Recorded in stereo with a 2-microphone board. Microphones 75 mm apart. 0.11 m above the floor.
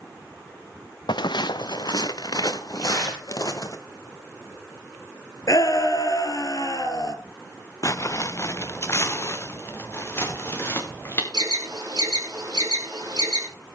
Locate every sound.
1.1 s footsteps: 85° left, 0.7 m; by 3.8 s 50° left (ahead or behind), 2 m
2.8 s tearing paper: 55° left (ahead or behind), 10 m
5.5 s a shout: 50° left (ahead or behind), 1.9 m
7.8 s footsteps: 45° left (ahead or behind), 0.6 m; by 11.2 s 35° left (ahead or behind), 4 m
11.3 s an alarm: 55° right (ahead or behind), 3.5 m